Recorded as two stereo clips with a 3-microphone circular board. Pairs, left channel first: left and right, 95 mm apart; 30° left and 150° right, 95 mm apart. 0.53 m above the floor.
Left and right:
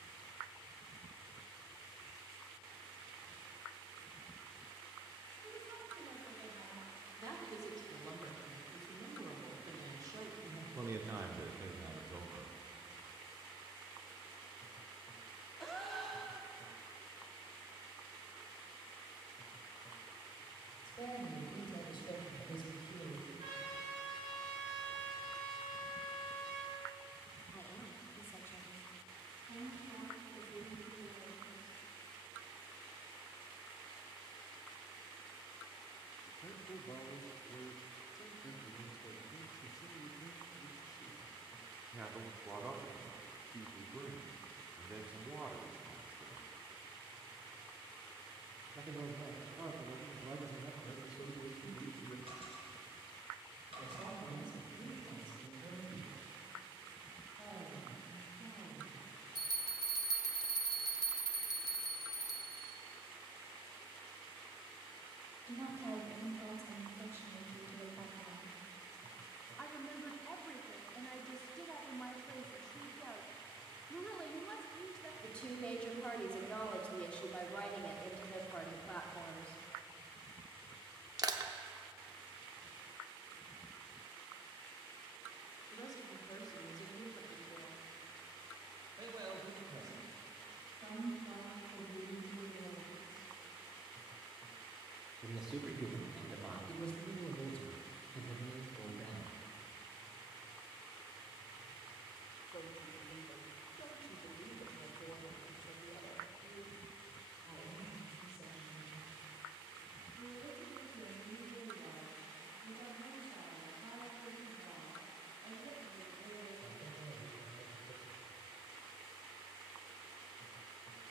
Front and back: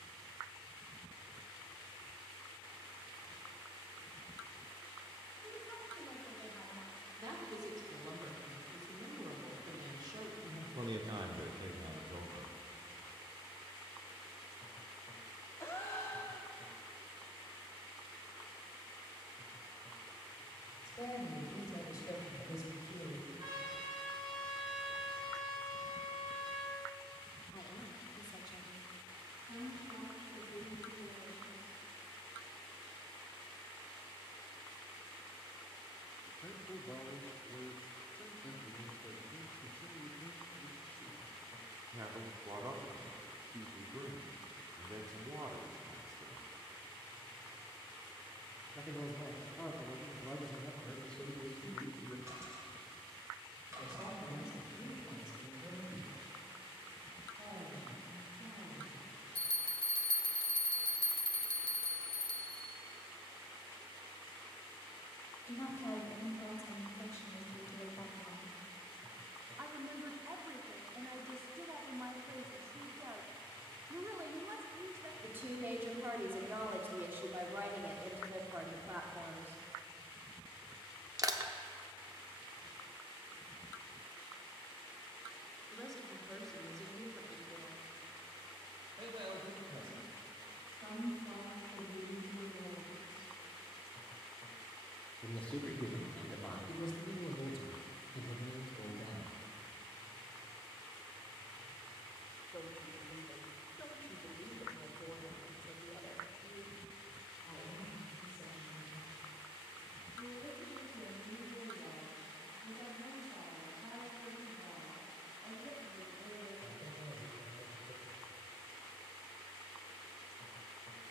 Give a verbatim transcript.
That visit to the lumber camp was memorable for Dan Shelton. Plenty of time to clean out his over. Stanley detailed description of his peculiar. I am, he said gently. I'm not the beauty of the world. Pencil Valley was sentient that needs to see this cattle brought up with them, deeply green, and then some water. Second one, oh, the one is enough for every city we can reach you. I saw things that three points in the room. Oh, oh. Do not tell me any thoughts on affectionate people about that. I remembered everything, and I just stood up in my place and shrieked out, Marilla, you must reach that. The two major parties acknowledged the issue by writing it into their party platforms. The rest of the person is a new people. Hey, well, who's the president? Some thought for the new In the superhuman and the body was the new religion, and the new gold down. Don't you believe it? Don't you believe it? One boy said the other. I am, he said. You live with him, you really are. You got no child, how will you die? And yet you really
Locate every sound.
5.4 s a woman speaking: 50° right, 3 m
7.2 s a woman speaking: 120° right, 1.7 m
10.4 s a man speaking: 140° right, 0.9 m
15.6 s a gasp: straight ahead, 0.8 m
20.9 s a woman speaking: 70° left, 2 m
23.4 s a trumpet: 115° right, 2.5 m
27.5 s a woman speaking: 35° left, 0.8 m
29.5 s a woman speaking: 125° right, 3.5 m
36.3 s a man speaking: 95° left, 0.9 m
41.9 s a man speaking: 160° right, 0.9 m
48.8 s a man speaking: 65° right, 0.8 m
50.8 s a man speaking: 105° left, 1.2 m
52.3 s a dropped coin: 90° right, 3 m
53.8 s a man speaking: 70° right, 2.5 m
55.9 s footsteps: 75° right, 3.5 m
57.4 s a woman speaking: 150° right, 3 m
59.4 s a bell: 50° left, 0.7 m
65.5 s a woman speaking: 35° right, 2 m
69.6 s a woman speaking: 170° left, 0.8 m
75.2 s a woman speaking: 160° left, 1.1 m
81.2 s crushing: 115° right, 0.6 m
85.7 s a woman speaking: 115° left, 1.3 m
89.0 s a man speaking: 130° right, 1.8 m
90.8 s a woman speaking: 115° right, 3 m
95.2 s a man speaking: 20° right, 1.0 m
96.7 s a man speaking: 10° left, 1.3 m
102.5 s a woman speaking: 95° left, 1.2 m
107.5 s a woman speaking: 80° right, 2.0 m
110.2 s a woman speaking: 95° right, 3 m
116.6 s a man speaking: 100° right, 1.8 m